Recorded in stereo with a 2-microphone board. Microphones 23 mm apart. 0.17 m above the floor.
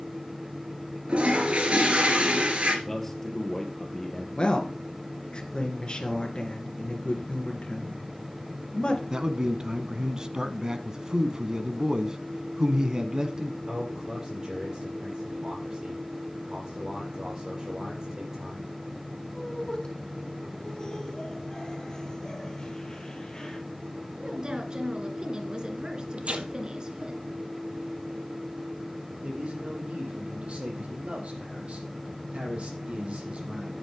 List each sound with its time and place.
1.1 s a toilet flushing: 60° right (ahead or behind), 2.5 m
2.9 s a man speaking: 15° left (ahead or behind), 3.5 m
4.4 s a woman speaking: 35° left (ahead or behind), 2.5 m
9.1 s a man speaking: 30° right (ahead or behind), 1.2 m
13.7 s a man speaking: 30° right (ahead or behind), 6 m
19.4 s laughter: 30° left (ahead or behind), 4 m
24.2 s a woman speaking: 35° right (ahead or behind), 2.5 m
26.2 s tearing paper: 55° right (ahead or behind), 1.1 m
29.2 s a man speaking: 60° right (ahead or behind), 6.5 m